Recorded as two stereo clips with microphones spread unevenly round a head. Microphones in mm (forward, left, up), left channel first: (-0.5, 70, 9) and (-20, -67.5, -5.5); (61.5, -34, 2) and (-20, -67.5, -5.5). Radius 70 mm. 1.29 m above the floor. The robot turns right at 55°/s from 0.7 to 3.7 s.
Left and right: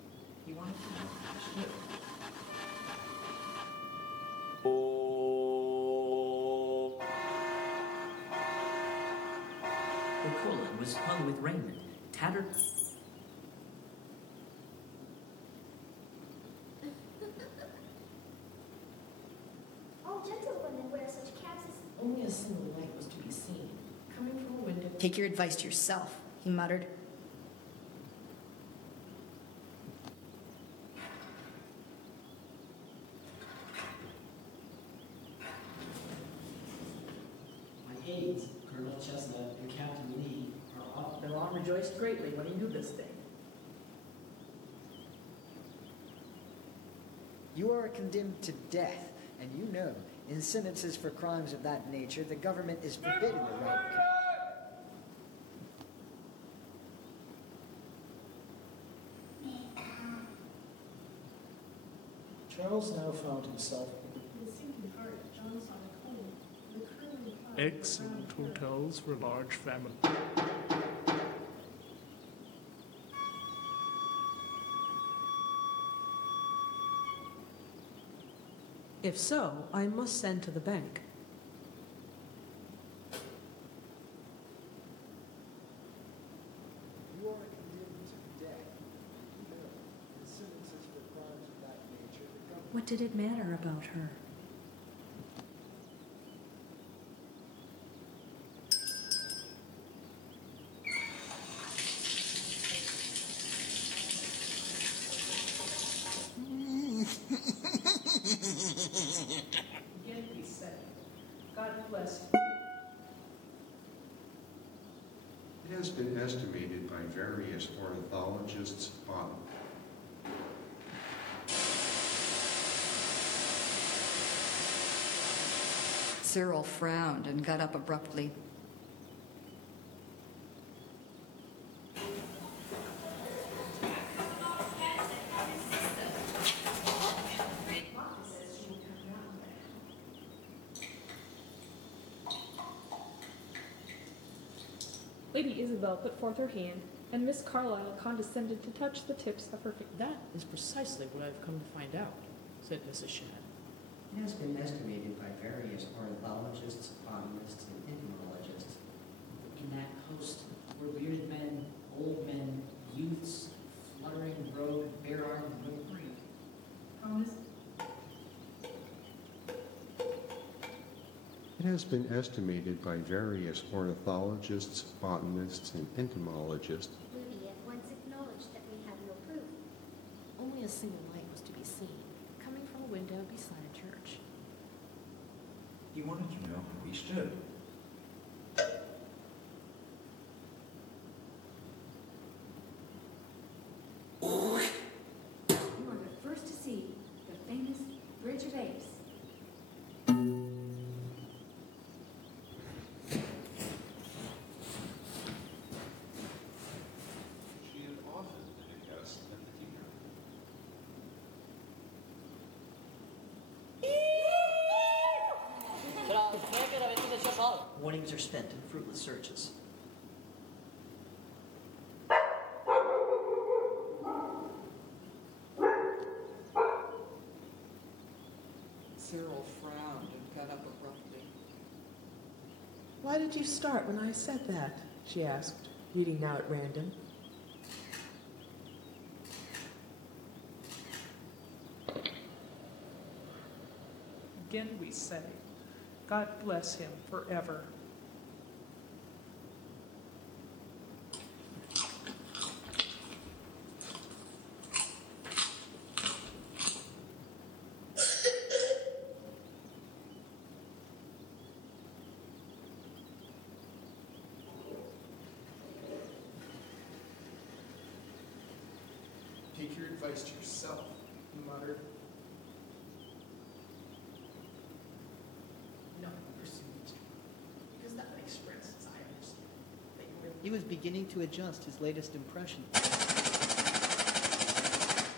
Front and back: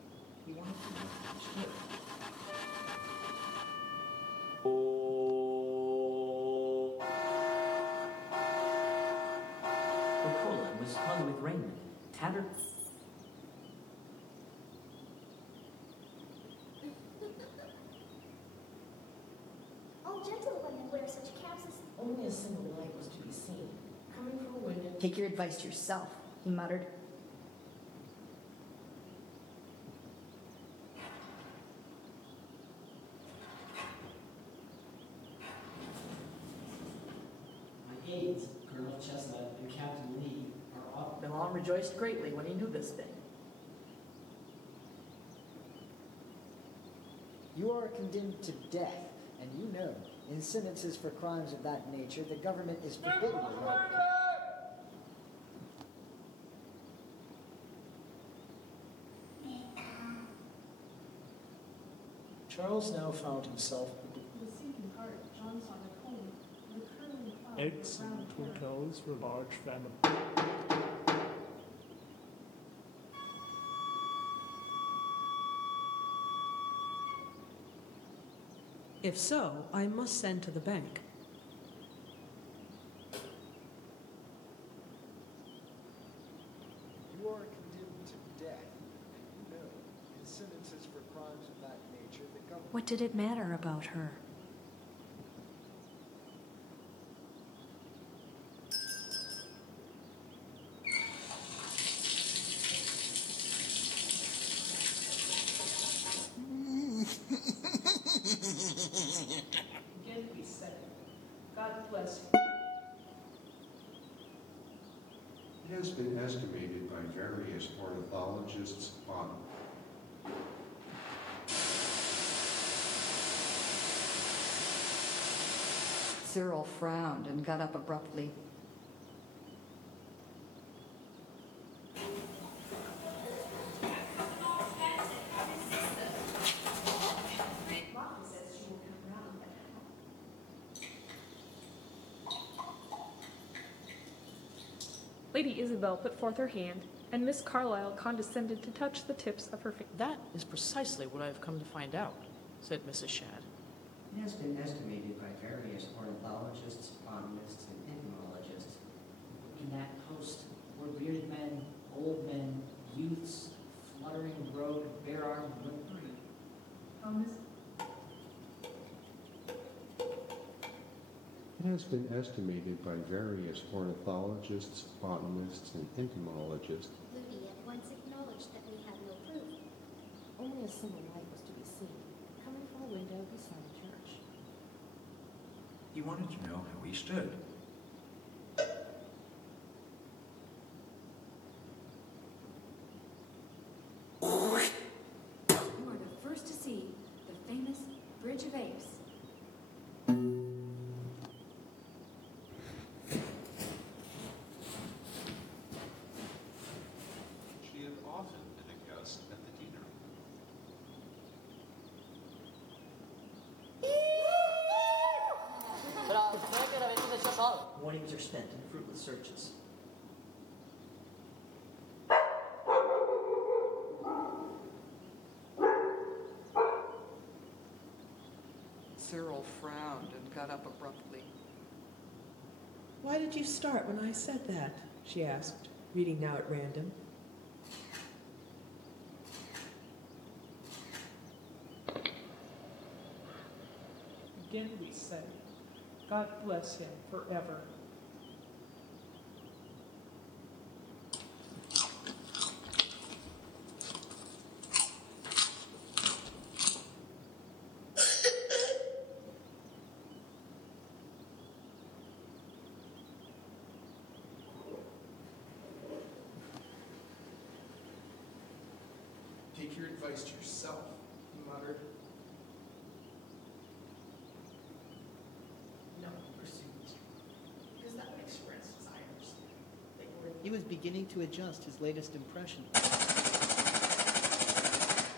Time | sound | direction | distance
0.5 | a man speaking | 175° left | 2.5 m
2.5 | a flute | 65° right | 4 m
4.7 | singing | 145° left | 1.1 m
7.0 | a buzzer | straight ahead | 3.5 m
10.2 | a man speaking | 105° left | 1.6 m
12.5 | keys jangling | 120° left | 1.1 m
16.8 | a giggle | 55° left | 1.6 m
20.0 | a woman speaking | 20° right | 4.5 m
22.0 | a woman speaking | 95° left | 5 m
25.0 | a woman speaking | 120° left | 0.9 m
31.0 | a drawer | 60° left | 5.5 m
35.7 | a bird | 70° left | 6.5 m
37.8 | a man speaking | 65° left | 8.5 m
41.2 | a man speaking | 70° right | 2 m
47.5 | a man speaking | 70° left | 0.8 m
53.0 | a shout | 135° right | 2.5 m
59.1 | a child speaking | 45° left | 5.5 m
62.5 | a man speaking | 55° right | 2.5 m
64.3 | a woman speaking | 90° left | 7 m
67.6 | a woman speaking | 80° left | 0.7 m
70.0 | hammering | 35° right | 4 m
73.1 | a flute | 65° left | 5.5 m
79.0 | a woman speaking | 20° left | 0.7 m
83.1 | a snare drum | 40° left | 1.9 m
87.1 | a man speaking | 60° right | 2 m
92.7 | a woman speaking | 75° right | 0.8 m
98.7 | a doorbell | 90° left | 4.5 m
100.8 | a running tap | straight ahead | 1.1 m
106.4 | laughter | 20° left | 0.5 m
109.9 | a woman speaking | 15° left | 4.5 m
112.3 | a guitar | 25° right | 0.8 m
115.6 | a man speaking | 70° left | 3 m
119.5 | a pop | 85° left | 5.5 m
121.5 | a hiss | 35° left | 6 m
126.2 | a woman speaking | 105° left | 0.7 m
132.0 | a zipper | 30° left | 1.3 m
137.9 | a woman speaking | 40° left | 5.5 m
140.8 | dripping | 40° left | 4.5 m
145.3 | a woman speaking | 85° right | 0.5 m
149.9 | a woman speaking | 60° right | 0.8 m
154.1 | a man speaking | 45° left | 6.5 m
159.6 | a man speaking | 80° left | 8 m
165.9 | a woman speaking | 90° left | 6 m
167.8 | dishes clattering | 5° left | 2.5 m
171.6 | a man speaking | 145° left | 0.5 m
177.0 | a woman speaking | 15° right | 3.5 m
180.4 | a woman speaking | 90° left | 1.0 m
185.9 | a man speaking | 50° right | 3 m
188.6 | a cowbell | 85° left | 1.4 m
194.2 | throat clearing | 40° right | 1.4 m
195.7 | a woman speaking | 25° right | 3 m
200.1 | a piano | 125° left | 1.3 m
202.5 | running footsteps | 70° right | 1.3 m
207.6 | a man speaking | 50° right | 3.5 m
213.8 | a shout | 135° right | 0.6 m
217.8 | a man speaking | 135° left | 1.2 m
222.1 | a dog barking | 10° right | 1.3 m
229.0 | a woman speaking | 55° right | 1.3 m
233.0 | a woman speaking | 160° right | 0.9 m
237.6 | a camera shutter | 85° left | 8.5 m
241.9 | breathing | 90° right | 1.1 m
244.4 | a woman speaking | 150° left | 1.1 m
251.1 | chewing | 15° right | 1.0 m
258.0 | a baby crying | 50° right | 2.5 m
264.5 | a toilet flushing | 70° left | 4.5 m
269.5 | a woman speaking | 35° left | 4.5 m
275.9 | a man speaking | 45° left | 5 m
280.4 | a man speaking | 30° left | 0.5 m
282.7 | typing on a keyboard | 5° right | 1.2 m